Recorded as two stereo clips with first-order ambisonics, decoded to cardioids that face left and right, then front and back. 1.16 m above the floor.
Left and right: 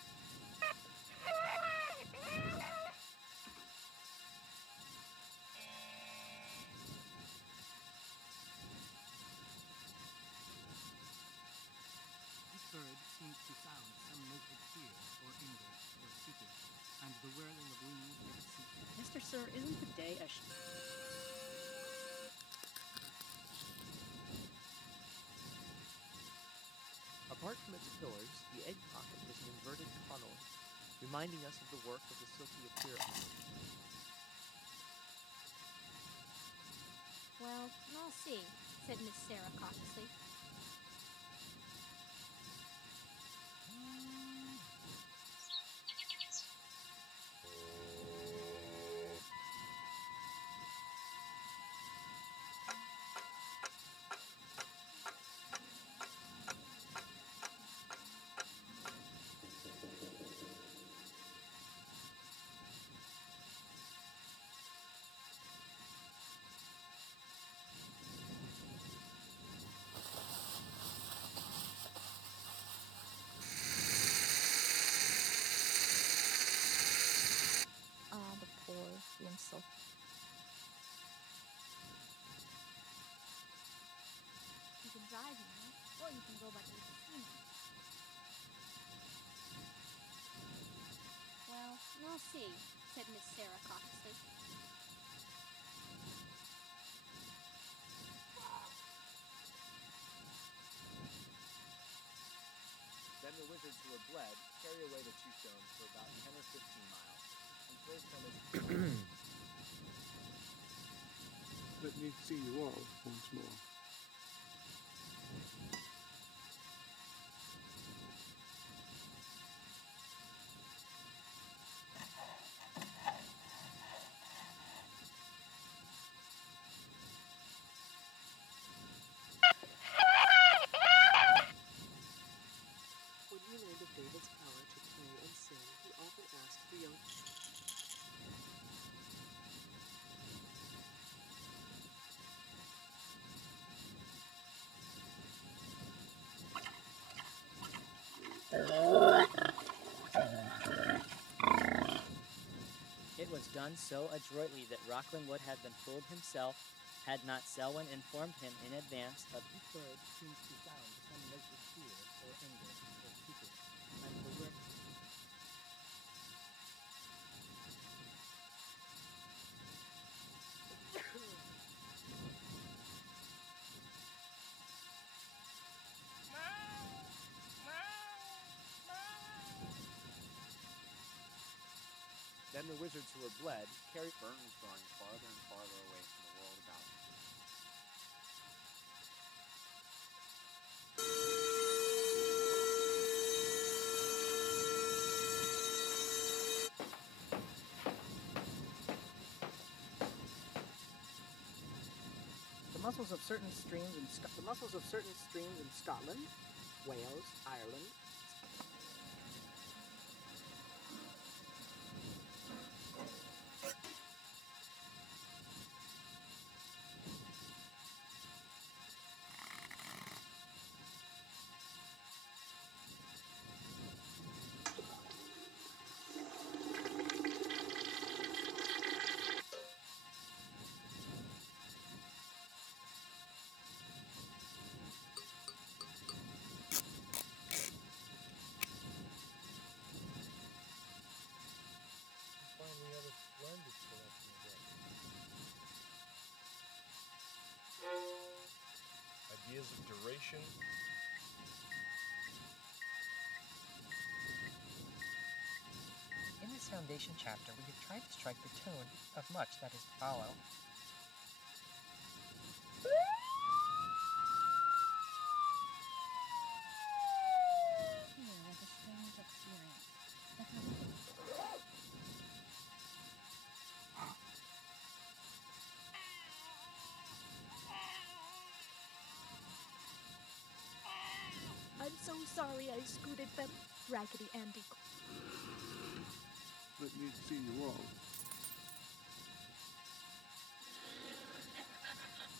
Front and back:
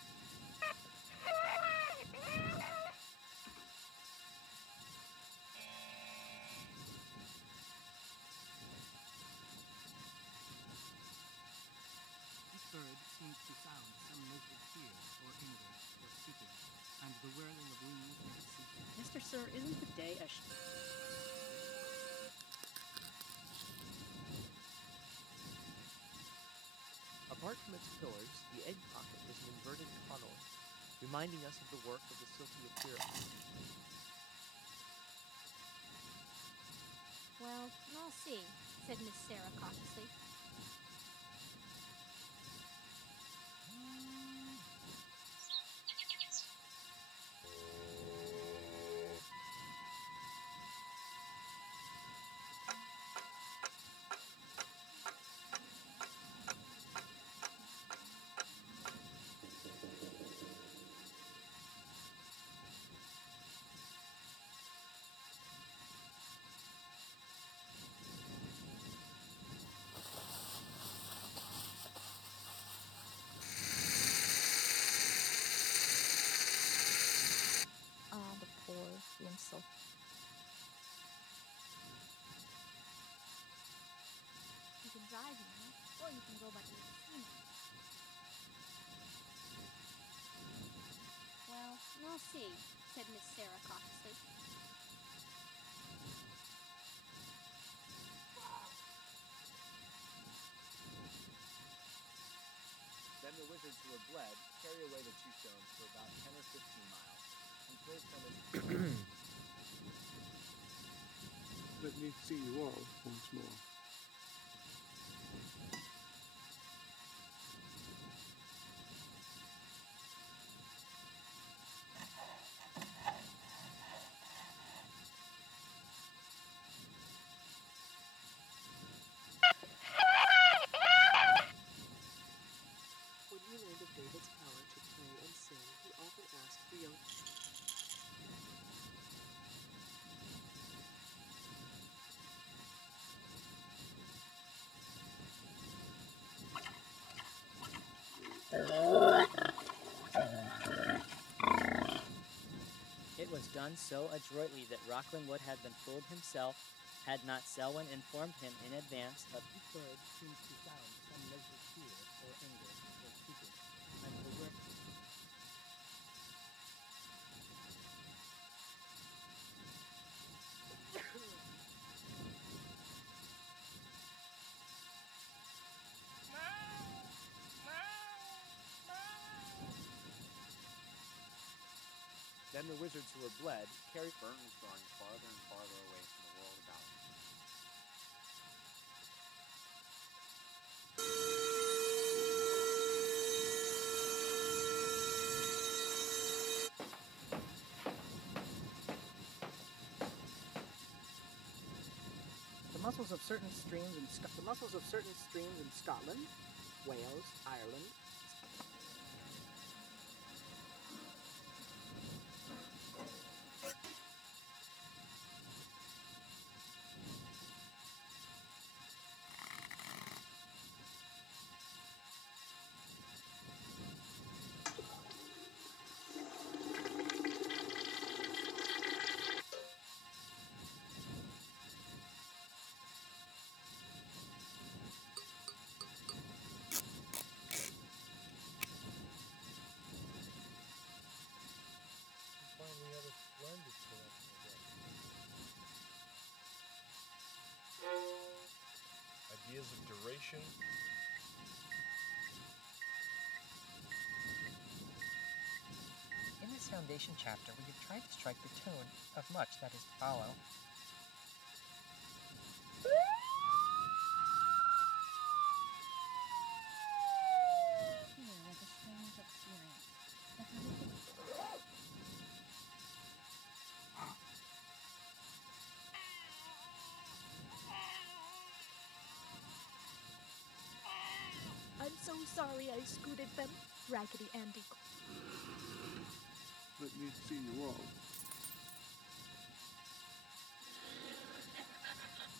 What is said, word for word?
Each bird seems to sound some note of fear or anger or seeking, and the whirling of wings never ceases. Mister Sir, isn't the day a sh- Apart from its pillars, the egg pocket is an inverted conoid, reminding us of the work of the silky appearance. Well, I'll see, said Miss Sarah cautiously. The insult. You can drive, you know, or you can go by the casino. Well, we'll see, said Miss Sarah cautiously. Then the wizards who are bled carry away the two stones for about ten or fifteen miles. Let me see you all once more. When he learned of David's power to play and sing, he often asked the young It was done so adroitly that Rockland would have been fooled himself had not Selwyn informed him in advance of each bird seems to sound some note of fear or anger or seeking, and the work. Then the wizards who were bled carried Burton's drawing farther and farther away from the world about him. The muscles of certain streams in Sc- the muscles of certain streams in Scotland, Wales, Ireland. We have a splendid collection of records. Ideas of duration. In this foundation chapter, we have tried to strike the tone of much that is to follow. Here was a strange experience. The habit I'm so sorry I scooted them, Raggedy Andy. Let me see you all.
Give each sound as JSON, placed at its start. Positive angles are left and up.
{"t": 0.6, "sound": "a scream", "azimuth_deg": -70}
{"t": 3.4, "sound": "a gunshot", "azimuth_deg": 10}
{"t": 5.5, "sound": "a buzzer", "azimuth_deg": -160}
{"t": 12.5, "sound": "a man speaking", "azimuth_deg": -160}
{"t": 19.0, "sound": "a man speaking", "azimuth_deg": 45}
{"t": 20.5, "sound": "an alarm", "azimuth_deg": 170}
{"t": 22.4, "sound": "a crack", "azimuth_deg": 145}
{"t": 27.3, "sound": "a man speaking", "azimuth_deg": -165}
{"t": 32.8, "sound": "a splash", "azimuth_deg": 120}
{"t": 37.4, "sound": "a woman speaking", "azimuth_deg": 115}
{"t": 43.6, "sound": "a phone buzzing", "azimuth_deg": 95}
{"t": 45.4, "sound": "a bird", "azimuth_deg": 170}
{"t": 47.4, "sound": "singing", "azimuth_deg": -20}
{"t": 49.3, "sound": "a trumpet", "azimuth_deg": 90}
{"t": 52.7, "sound": "ticking", "azimuth_deg": 175}
{"t": 59.4, "sound": "knocking", "azimuth_deg": 175}
{"t": 69.6, "sound": "crumpling", "azimuth_deg": -85}
{"t": 73.4, "sound": "a drill", "azimuth_deg": -50}
{"t": 78.1, "sound": "a woman speaking", "azimuth_deg": -45}
{"t": 84.8, "sound": "a woman speaking", "azimuth_deg": 40}
{"t": 91.5, "sound": "a woman speaking", "azimuth_deg": -55}
{"t": 98.4, "sound": "a shout", "azimuth_deg": -110}
{"t": 103.2, "sound": "a man speaking", "azimuth_deg": 130}
{"t": 108.5, "sound": "throat clearing", "azimuth_deg": -125}
{"t": 111.8, "sound": "a man speaking", "azimuth_deg": 45}
{"t": 115.7, "sound": "a guitar", "azimuth_deg": -110}
{"t": 122.0, "sound": "sawing", "azimuth_deg": 130}
{"t": 129.4, "sound": "a scream", "azimuth_deg": 65}
{"t": 133.3, "sound": "a woman speaking", "azimuth_deg": -110}
{"t": 137.1, "sound": "a rattle", "azimuth_deg": 180}
{"t": 146.6, "sound": "chewing", "azimuth_deg": -60}
{"t": 153.2, "sound": "a man speaking", "azimuth_deg": 35}
{"t": 159.5, "sound": "a man speaking", "azimuth_deg": -20}
{"t": 170.7, "sound": "a sneeze", "azimuth_deg": 125}
{"t": 176.3, "sound": "a cat meowing", "azimuth_deg": 150}
{"t": 182.5, "sound": "a man speaking", "azimuth_deg": -5}
{"t": 184.2, "sound": "a man speaking", "azimuth_deg": -25}
{"t": 191.0, "sound": "an alarm", "azimuth_deg": 130}
{"t": 196.8, "sound": "footsteps", "azimuth_deg": 95}
{"t": 202.7, "sound": "a man speaking", "azimuth_deg": 140}
{"t": 204.4, "sound": "a man speaking", "azimuth_deg": 160}
{"t": 208.4, "sound": "a sliding door", "azimuth_deg": -75}
{"t": 213.8, "sound": "a microwave", "azimuth_deg": 140}
{"t": 219.3, "sound": "tearing paper", "azimuth_deg": 0}
{"t": 224.7, "sound": "a toilet flushing", "azimuth_deg": -45}
{"t": 229.5, "sound": "a cowbell", "azimuth_deg": 10}
{"t": 235.2, "sound": "tapping", "azimuth_deg": 145}
{"t": 236.7, "sound": "tape being pulled", "azimuth_deg": 85}
{"t": 242.4, "sound": "a man speaking", "azimuth_deg": -120}
{"t": 247.8, "sound": "a violin", "azimuth_deg": -175}
{"t": 249.3, "sound": "a man speaking", "azimuth_deg": 70}
{"t": 250.6, "sound": "an alarm clock", "azimuth_deg": 150}
{"t": 256.4, "sound": "a man speaking", "azimuth_deg": 10}
{"t": 262.8, "sound": "a siren", "azimuth_deg": 170}
{"t": 268.2, "sound": "a woman speaking", "azimuth_deg": -105}
{"t": 271.1, "sound": "a zipper", "azimuth_deg": 65}
{"t": 273.9, "sound": "breathing", "azimuth_deg": -55}
{"t": 275.9, "sound": "a baby crying", "azimuth_deg": 25}
{"t": 281.8, "sound": "a woman speaking", "azimuth_deg": 30}
{"t": 284.9, "sound": "a sliding door", "azimuth_deg": 135}
{"t": 286.8, "sound": "a man speaking", "azimuth_deg": 70}
{"t": 288.1, "sound": "a dropped coin", "azimuth_deg": -110}
{"t": 290.6, "sound": "laughter", "azimuth_deg": -155}